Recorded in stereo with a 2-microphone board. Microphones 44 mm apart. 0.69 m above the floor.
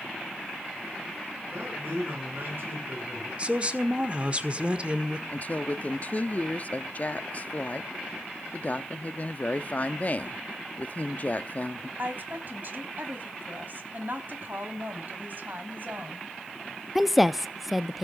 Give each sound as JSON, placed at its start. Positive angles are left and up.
{"t": 1.4, "sound": "a man speaking", "side_deg": -60, "distance_m": 8.0}
{"t": 3.4, "sound": "a woman speaking", "side_deg": -25, "distance_m": 1.6}
{"t": 5.3, "sound": "a woman speaking", "side_deg": 40, "distance_m": 0.9}
{"t": 12.0, "sound": "a woman speaking", "side_deg": -50, "distance_m": 3.5}
{"t": 16.9, "sound": "a woman speaking", "side_deg": 0, "distance_m": 0.5}